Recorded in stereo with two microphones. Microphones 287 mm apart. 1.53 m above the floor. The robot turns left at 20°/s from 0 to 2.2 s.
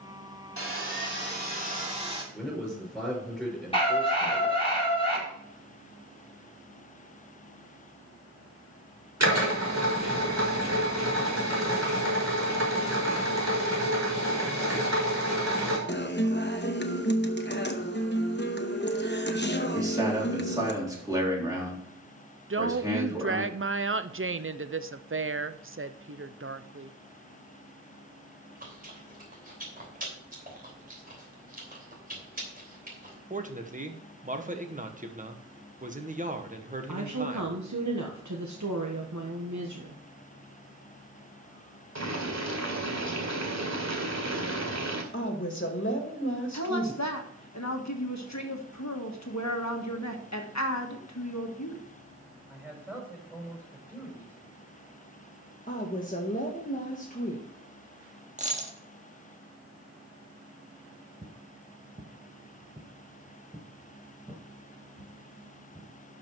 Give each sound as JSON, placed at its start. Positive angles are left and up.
{"t": 0.6, "sound": "sawing", "azimuth_deg": -130, "distance_m": 2.5}
{"t": 2.3, "sound": "a man speaking", "side_deg": 0, "distance_m": 5.5}
{"t": 3.7, "sound": "a scream", "side_deg": 20, "distance_m": 5.0}
{"t": 9.2, "sound": "a drill", "side_deg": -60, "distance_m": 4.0}
{"t": 15.9, "sound": "a guitar", "side_deg": 40, "distance_m": 0.8}
{"t": 19.7, "sound": "a man speaking", "side_deg": -10, "distance_m": 3.5}
{"t": 22.5, "sound": "a woman speaking", "side_deg": -45, "distance_m": 0.6}
{"t": 28.6, "sound": "chewing", "side_deg": -30, "distance_m": 3.0}
{"t": 33.3, "sound": "a man speaking", "side_deg": -25, "distance_m": 1.3}
{"t": 36.9, "sound": "a woman speaking", "side_deg": -80, "distance_m": 1.3}
{"t": 42.0, "sound": "boiling", "side_deg": -65, "distance_m": 2.5}
{"t": 45.1, "sound": "a woman speaking", "side_deg": 40, "distance_m": 2.0}
{"t": 46.5, "sound": "a woman speaking", "side_deg": 70, "distance_m": 1.5}
{"t": 52.5, "sound": "a man speaking", "side_deg": -10, "distance_m": 6.0}
{"t": 55.7, "sound": "a woman speaking", "side_deg": 30, "distance_m": 1.5}
{"t": 58.4, "sound": "a dropped coin", "side_deg": -25, "distance_m": 1.5}
{"t": 61.2, "sound": "footsteps", "side_deg": -30, "distance_m": 1.7}